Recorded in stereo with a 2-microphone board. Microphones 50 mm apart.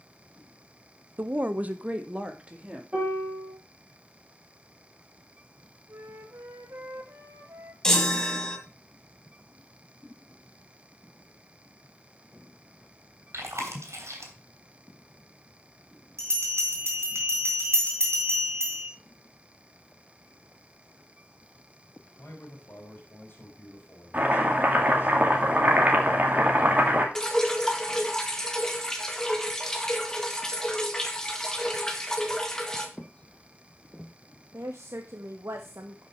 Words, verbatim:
The war was a great lark to him. Why were the flowers once so beautiful? There certainly was some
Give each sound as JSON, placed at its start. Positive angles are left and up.
{"t": 1.2, "sound": "a woman speaking", "side_deg": -40, "distance_m": 0.7}
{"t": 2.9, "sound": "a piano", "side_deg": -25, "distance_m": 5.5}
{"t": 5.9, "sound": "a flute", "side_deg": -80, "distance_m": 2.5}
{"t": 7.8, "sound": "a chime", "side_deg": 10, "distance_m": 2.0}
{"t": 13.3, "sound": "chewing", "side_deg": -80, "distance_m": 3.5}
{"t": 16.2, "sound": "a bell", "side_deg": -65, "distance_m": 3.5}
{"t": 22.2, "sound": "a man speaking", "side_deg": 45, "distance_m": 5.0}
{"t": 24.1, "sound": "chopping", "side_deg": -30, "distance_m": 2.5}
{"t": 27.1, "sound": "dripping", "side_deg": 10, "distance_m": 1.7}
{"t": 33.0, "sound": "footsteps", "side_deg": 30, "distance_m": 1.4}
{"t": 34.5, "sound": "a woman speaking", "side_deg": -75, "distance_m": 1.3}